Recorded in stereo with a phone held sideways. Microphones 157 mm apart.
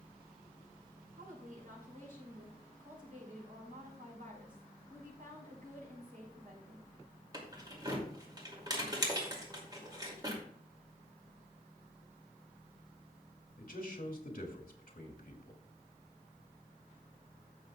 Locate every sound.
1.1 s a woman speaking: 60° right (ahead or behind), 4.5 m
7.3 s keys jangling: 25° right (ahead or behind), 2.5 m
13.6 s a man speaking: 60° left (ahead or behind), 2 m